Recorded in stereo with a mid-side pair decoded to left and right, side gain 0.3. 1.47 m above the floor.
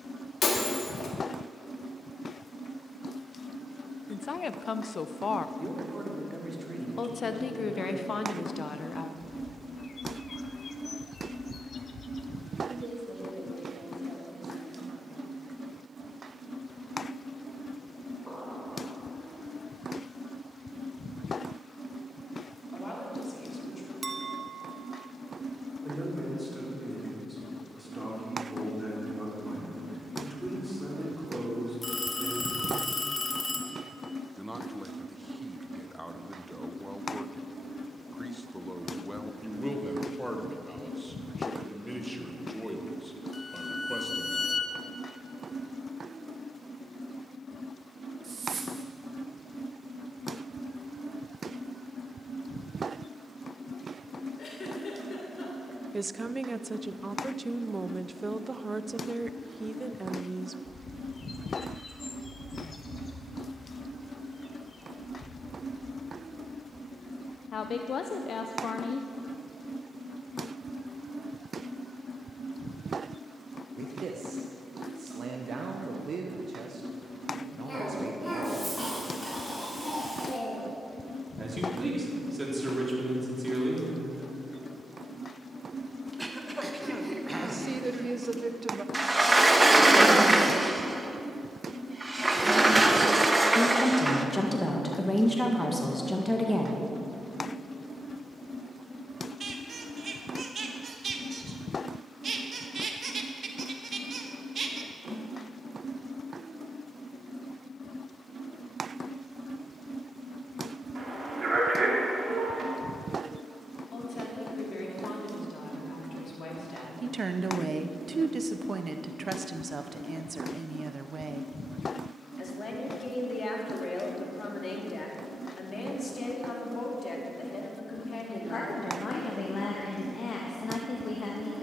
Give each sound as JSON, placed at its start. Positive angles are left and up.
{"t": 0.4, "sound": "breaking glass", "azimuth_deg": 65, "distance_m": 1.9}
{"t": 4.1, "sound": "a woman speaking", "azimuth_deg": 60, "distance_m": 0.5}
{"t": 5.6, "sound": "a man speaking", "azimuth_deg": -30, "distance_m": 3.0}
{"t": 7.0, "sound": "a woman speaking", "azimuth_deg": 60, "distance_m": 0.9}
{"t": 9.2, "sound": "a bird", "azimuth_deg": 70, "distance_m": 0.6}
{"t": 12.7, "sound": "a woman speaking", "azimuth_deg": -55, "distance_m": 2.5}
{"t": 18.3, "sound": "an explosion", "azimuth_deg": 10, "distance_m": 3.5}
{"t": 22.7, "sound": "a woman speaking", "azimuth_deg": 30, "distance_m": 4.5}
{"t": 24.0, "sound": "a clink", "azimuth_deg": -45, "distance_m": 0.9}
{"t": 25.8, "sound": "a man speaking", "azimuth_deg": 5, "distance_m": 5.0}
{"t": 31.8, "sound": "a phone ringing", "azimuth_deg": 35, "distance_m": 1.7}
{"t": 34.4, "sound": "a man speaking", "azimuth_deg": 0, "distance_m": 1.1}
{"t": 39.4, "sound": "a man speaking", "azimuth_deg": 0, "distance_m": 1.7}
{"t": 43.3, "sound": "a violin", "azimuth_deg": 40, "distance_m": 1.2}
{"t": 48.2, "sound": "a whoosh", "azimuth_deg": -60, "distance_m": 1.6}
{"t": 54.4, "sound": "a giggle", "azimuth_deg": 65, "distance_m": 2.5}
{"t": 55.9, "sound": "a woman speaking", "azimuth_deg": -30, "distance_m": 0.6}
{"t": 60.6, "sound": "a bird", "azimuth_deg": 55, "distance_m": 1.5}
{"t": 67.5, "sound": "a woman speaking", "azimuth_deg": 70, "distance_m": 0.6}
{"t": 73.8, "sound": "a man speaking", "azimuth_deg": -70, "distance_m": 0.9}
{"t": 77.7, "sound": "a cough", "azimuth_deg": 20, "distance_m": 4.5}
{"t": 81.4, "sound": "a man speaking", "azimuth_deg": -30, "distance_m": 4.0}
{"t": 86.1, "sound": "throat clearing", "azimuth_deg": -15, "distance_m": 1.4}
{"t": 87.4, "sound": "a woman speaking", "azimuth_deg": -40, "distance_m": 1.1}
{"t": 88.9, "sound": "a sliding door", "azimuth_deg": -25, "distance_m": 1.3}
{"t": 93.5, "sound": "a woman speaking", "azimuth_deg": 15, "distance_m": 1.9}
{"t": 99.4, "sound": "a squeak", "azimuth_deg": -60, "distance_m": 1.4}
{"t": 105.0, "sound": "a snare drum", "azimuth_deg": -60, "distance_m": 5.0}
{"t": 111.0, "sound": "a man speaking", "azimuth_deg": -55, "distance_m": 3.5}
{"t": 113.9, "sound": "a woman speaking", "azimuth_deg": 70, "distance_m": 3.5}
{"t": 117.0, "sound": "a woman speaking", "azimuth_deg": -50, "distance_m": 0.8}
{"t": 122.4, "sound": "a woman speaking", "azimuth_deg": 55, "distance_m": 2.5}
{"t": 128.3, "sound": "a woman speaking", "azimuth_deg": 65, "distance_m": 1.4}